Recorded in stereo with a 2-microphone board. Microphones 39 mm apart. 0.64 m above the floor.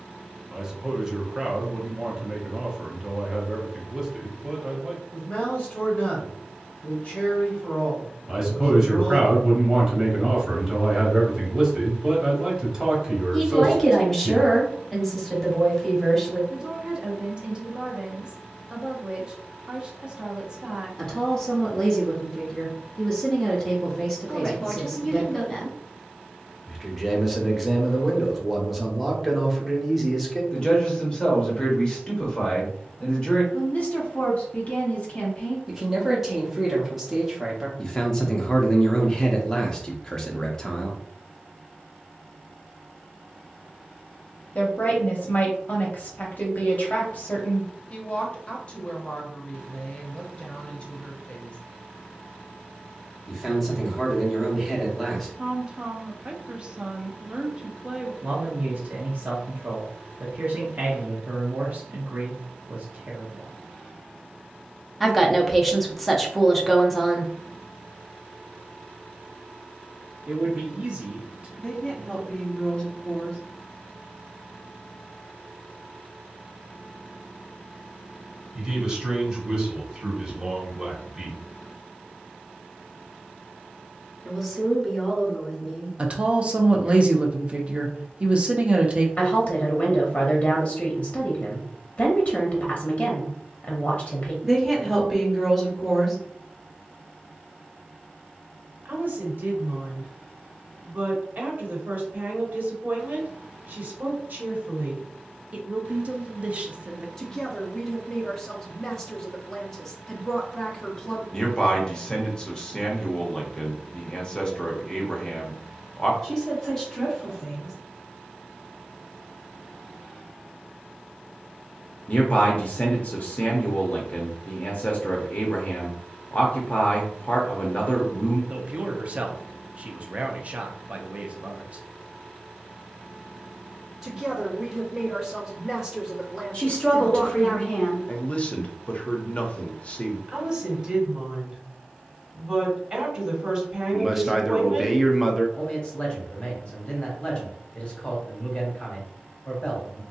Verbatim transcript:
I suppose your crowd wouldn't want to make an offer until I have everything listed, but I'd like... With malice toward none, with charity for all. I suppose your crowd wouldn't want to make an offer until I have everything listed, but I'd like to talk to your... He'd like it, I'm sure, insisted the boy feverishly. The door had opened into the gardens, above which arched a starlit sky. A tall, somewhat lazy-looking figure. He was sitting at a table face-to-face with Porteous. You can go now. Mister Jameson examined the windows. One was unlocked and offered an easy escape. The judges themselves appeared to be stupefied, and the jury... When Mister Forbes began his campaign... You can never attain freedom from stage fright, but... You found something harder than your own head at last, you cursed reptile. Their brightness might unexpectedly attract certain... He walked up to where Marguerite lay and looked down into her face. You found something harder than your own head at last. Tom Tom, the piper's son, learned to play with... Long unused to any self-control, the piercing agony of her remorse and grief was terrible. I've got no patience with such foolish goings-on. It would be easy. They can't help being girls, of course. He gave a strange whistle through his long black beak. It will soon be all over with me. A tall, somewhat lazy-looking figure. He was sitting at a table. I halted at a window farther down the street and studied him, then returned to pass him again, and watched him paint. They can't help being girls, of course. Allison did mind, but after the first pang of disappointment, she spoke cheerfully. It will be delicious, and that together we'd have made ourselves masters of Atlantis and brought back her plum. Nearby, descendants of Samuel Lincoln, the ancestor of Abraham, ought... She said such dreadful things. Nearby, descendants of Samuel Lincoln, the ancestor of Abraham, occupy part of another room. Though pure herself, she was roundly shocked by the ways of others. Together, we'd have made ourselves masters of Atlantis. She struggled to free her hand. I listened, but heard nothing save... Allison did mind, but after the first pang... You must either obey your mother... Only its legend remains, and in that legend, it is called the Mugen Kame, or Bell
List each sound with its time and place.
0.5 s a man speaking: 15° right (ahead or behind), 0.9 m
5.1 s a man speaking: 35° left (ahead or behind), 0.9 m
8.3 s a man speaking: 15° right (ahead or behind), 1.1 m
13.3 s a woman speaking: 5° left (ahead or behind), 1.2 m
16.5 s a woman speaking: 25° right (ahead or behind), 0.9 m
21.0 s a woman speaking: 20° left (ahead or behind), 1.0 m
24.3 s a woman speaking: 15° left (ahead or behind), 0.9 m
26.7 s a man speaking: 5° right (ahead or behind), 1.0 m
30.5 s a man speaking: 20° left (ahead or behind), 1.2 m
33.5 s a woman speaking: 40° left (ahead or behind), 1.1 m
35.7 s a man speaking: 10° right (ahead or behind), 0.7 m
37.8 s a man speaking: 15° left (ahead or behind), 0.5 m
44.5 s a woman speaking: 50° left (ahead or behind), 0.8 m
47.9 s a woman speaking: 30° left (ahead or behind), 0.9 m
53.3 s a man speaking: centre (ahead or behind), 1.3 m
55.4 s a woman speaking: 25° right (ahead or behind), 0.6 m
58.2 s a man speaking: 45° right (ahead or behind), 0.8 m
65.0 s a woman speaking: 5° left (ahead or behind), 0.6 m
70.3 s a man speaking: 30° right (ahead or behind), 0.7 m
71.6 s a woman speaking: 15° left (ahead or behind), 1.3 m
78.5 s a man speaking: 20° right (ahead or behind), 1.8 m
84.2 s a woman speaking: 5° right (ahead or behind), 1.1 m
86.0 s a woman speaking: 30° right (ahead or behind), 0.6 m
89.2 s a woman speaking: 30° left (ahead or behind), 0.7 m
94.4 s a woman speaking: 5° right (ahead or behind), 1.1 m
98.8 s a woman speaking: 50° right (ahead or behind), 1.4 m
105.5 s a woman speaking: 35° right (ahead or behind), 0.6 m
107.2 s a woman speaking: 15° left (ahead or behind), 0.6 m
111.3 s a man speaking: 20° left (ahead or behind), 0.9 m
116.2 s a woman speaking: 10° left (ahead or behind), 1.0 m
122.1 s a man speaking: 35° left (ahead or behind), 0.6 m
128.5 s a man speaking: 35° right (ahead or behind), 0.6 m
134.0 s a woman speaking: 10° right (ahead or behind), 1.4 m
136.5 s a woman speaking: 30° left (ahead or behind), 1.3 m
138.1 s a man speaking: 35° left (ahead or behind), 0.6 m
140.3 s a woman speaking: 20° right (ahead or behind), 1.8 m
143.9 s a man speaking: 5° right (ahead or behind), 0.6 m
145.6 s a man speaking: 30° left (ahead or behind), 1.4 m